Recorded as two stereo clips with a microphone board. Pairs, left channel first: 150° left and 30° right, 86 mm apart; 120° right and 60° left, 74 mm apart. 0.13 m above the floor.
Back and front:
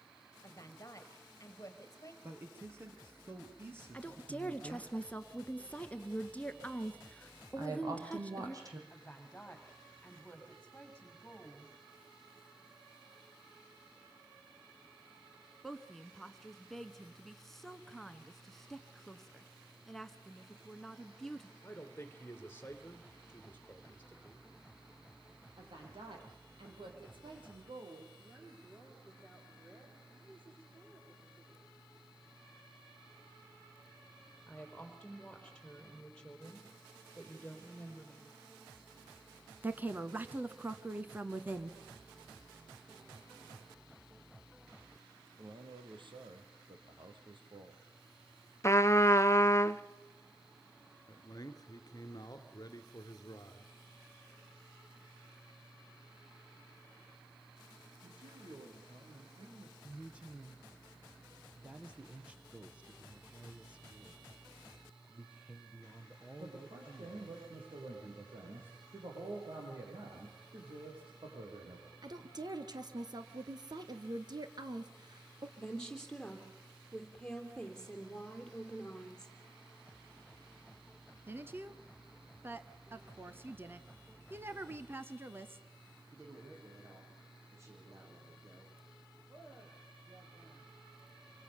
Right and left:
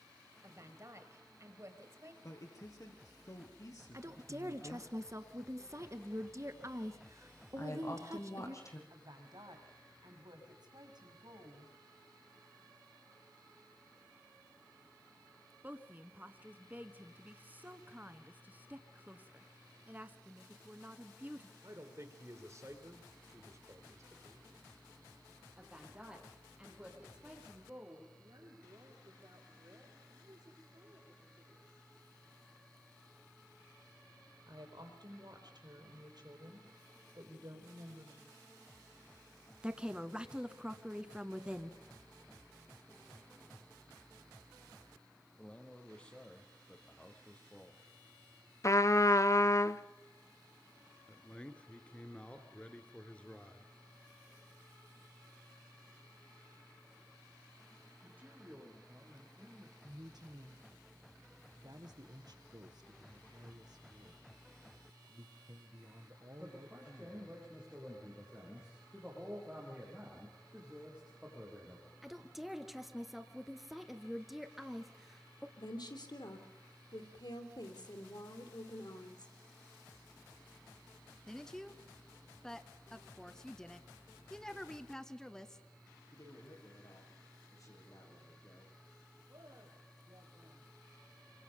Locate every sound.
0.4 s a woman speaking: 100° left, 2.5 m
2.2 s a man speaking: 90° right, 3 m
3.9 s a woman speaking: 85° left, 1.5 m
7.6 s a woman speaking: 75° right, 4.5 m
8.9 s a woman speaking: 75° left, 5.5 m
15.6 s a woman speaking: 70° left, 1.1 m
21.6 s a man speaking: 90° left, 2.5 m
25.6 s a woman speaking: 15° right, 5.5 m
28.2 s a woman speaking: 40° left, 7.5 m
34.5 s a woman speaking: 70° left, 4.5 m
39.6 s a woman speaking: straight ahead, 1.1 m
45.4 s a man speaking: 45° right, 3.5 m
48.6 s a trumpet: 160° right, 0.6 m
51.1 s a man speaking: 170° left, 1.6 m
58.0 s a man speaking: 10° right, 8 m
59.8 s a man speaking: 45° left, 2.5 m
66.4 s a man speaking: 15° right, 7 m
72.0 s a woman speaking: 25° right, 1.6 m
75.6 s a woman speaking: 130° right, 4 m
81.3 s a woman speaking: 50° right, 1.1 m
86.1 s a man speaking: 85° right, 8.5 m
89.3 s a man speaking: 30° left, 4 m